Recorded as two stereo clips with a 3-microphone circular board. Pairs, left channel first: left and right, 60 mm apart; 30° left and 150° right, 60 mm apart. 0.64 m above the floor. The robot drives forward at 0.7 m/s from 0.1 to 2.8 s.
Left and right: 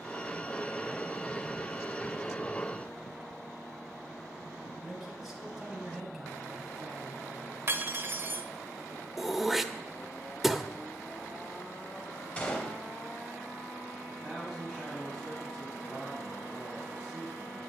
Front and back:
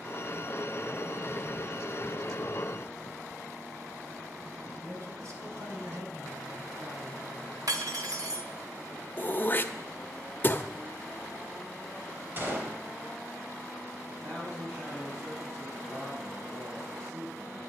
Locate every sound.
4.8 s a man speaking: straight behind, 5 m
7.7 s cutlery clinking: 140° right, 1.5 m
9.2 s throat clearing: straight ahead, 1.0 m
12.4 s a gunshot: 160° left, 3 m
14.1 s a man speaking: 170° left, 5.5 m